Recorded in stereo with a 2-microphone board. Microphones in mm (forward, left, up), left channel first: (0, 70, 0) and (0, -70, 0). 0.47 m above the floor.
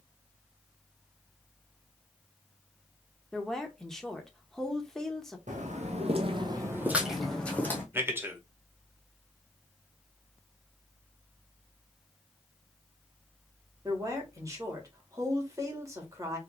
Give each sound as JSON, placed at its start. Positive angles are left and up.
{"t": 3.3, "sound": "a woman speaking", "side_deg": 5, "distance_m": 0.8}
{"t": 5.5, "sound": "footsteps", "side_deg": -70, "distance_m": 1.5}
{"t": 7.9, "sound": "a man speaking", "side_deg": -15, "distance_m": 1.3}
{"t": 13.8, "sound": "a woman speaking", "side_deg": -25, "distance_m": 1.8}